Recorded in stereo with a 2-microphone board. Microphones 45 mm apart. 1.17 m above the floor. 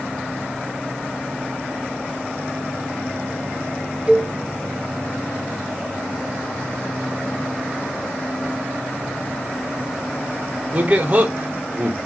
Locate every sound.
4.1 s a cowbell: 25° right (ahead or behind), 0.7 m
10.7 s a man speaking: 30° right (ahead or behind), 1.0 m